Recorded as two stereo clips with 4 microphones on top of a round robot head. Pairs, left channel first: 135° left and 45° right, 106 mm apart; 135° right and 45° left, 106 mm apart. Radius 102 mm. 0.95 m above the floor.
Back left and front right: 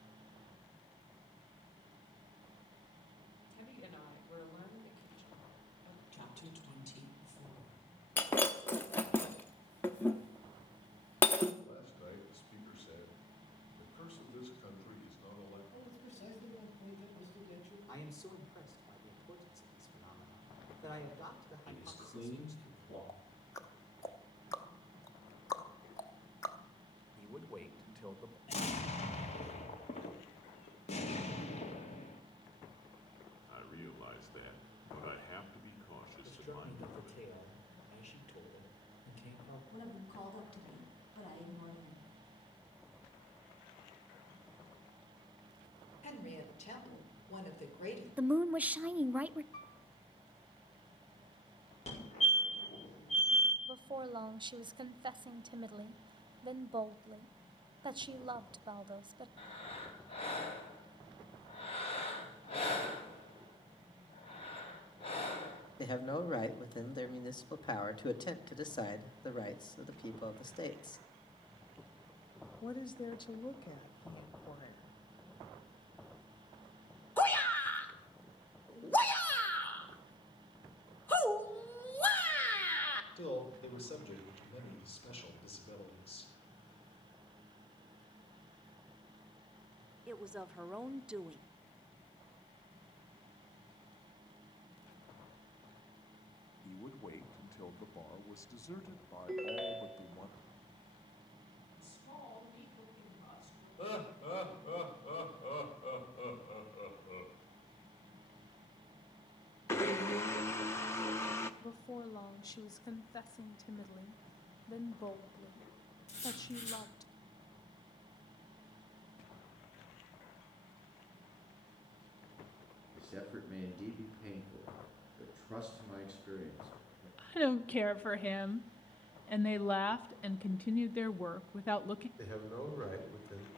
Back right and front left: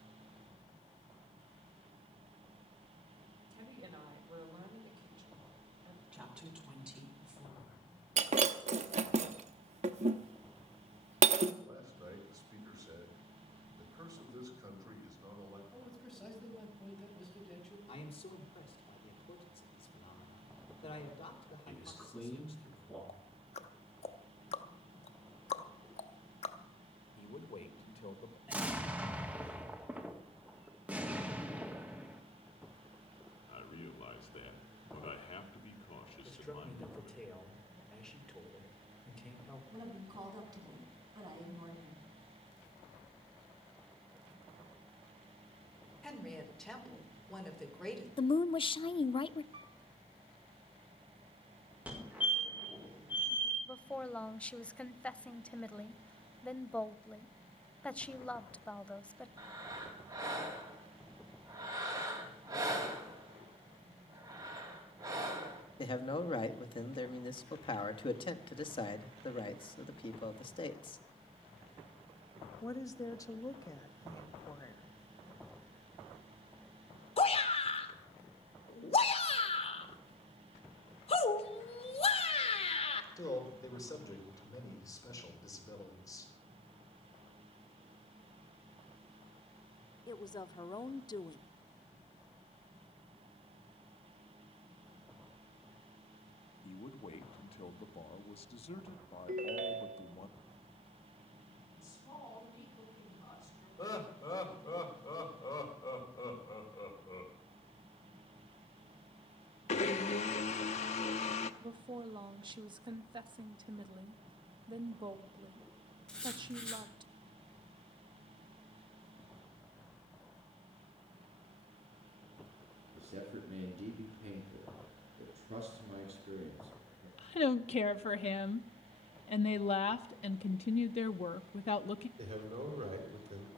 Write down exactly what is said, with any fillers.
Debbie and I were alone in the kitchen. Chapter twenty-four. Last night, the speaker said, the curse of this country is not only... Oh, it's precisely my point that Mister Gentry... I am so impressed by the importance of this phenomenon that I adopt the hypothesis... He would wait until the... I realize that, but I have to be cautious in my work. The tale, as she told him, and can't help. One of them called up to me, but I ignored him. Henrietta Temple, one of the greatest... The moon was shining right when... Before long, she was confessing timidly, then boldly, that she loved Baldos, but... They have no right within their municipal power to attempt to decide the rights of the people of the states. What is there to look at, he inquired. Still, they were subject to many special disabilities. It was of her own doing. He would wait until the bar was deserted by all but the one. Small, neat-looking huts. Before long, she was confessing timidly, then boldly, that she loved. This effort may indeed be painful, but trust my experience. I don't care for him. And they laughed and continued their work without looking. They have no right within.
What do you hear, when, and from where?
3.5 s a woman speaking: 90° left, 4.5 m
6.0 s a woman speaking: 125° left, 7.5 m
8.2 s breaking glass: 60° left, 0.9 m
11.6 s a man speaking: 100° left, 5 m
15.7 s a man speaking: 135° left, 6 m
17.9 s a man speaking: 165° right, 4 m
21.7 s a man speaking: 135° left, 9.5 m
23.1 s ticking: 165° right, 0.9 m
27.2 s a man speaking: 140° right, 1.6 m
28.5 s an explosion: 120° left, 2 m
33.5 s a man speaking: 165° right, 3 m
36.2 s a man speaking: 140° left, 4 m
39.7 s a woman speaking: 95° left, 8 m
46.0 s a woman speaking: 135° left, 4.5 m
48.2 s a woman speaking: 120° right, 0.6 m
49.5 s a piano: 85° left, 1.7 m
51.9 s a fire alarm: 120° left, 5.5 m
53.6 s a woman speaking: 60° right, 0.7 m
59.4 s breathing: 100° left, 3.5 m
65.8 s a man speaking: 175° right, 1.5 m
72.6 s a woman speaking: 170° left, 1.3 m
77.2 s a shout: 150° right, 2.5 m
83.2 s a man speaking: 165° left, 4.5 m
90.1 s a woman speaking: 120° right, 0.7 m
96.6 s a man speaking: 165° right, 1.0 m
99.3 s a ringtone: 45° left, 0.6 m
101.8 s a woman speaking: 160° left, 8 m
103.8 s laughter: 165° left, 5 m
109.7 s a blender: 160° right, 0.8 m
111.6 s a woman speaking: 85° left, 1.4 m
116.1 s writing: 140° left, 6 m
123.0 s a man speaking: 35° left, 3.5 m
127.2 s a woman speaking: 150° right, 0.5 m
132.2 s a man speaking: 65° left, 4.5 m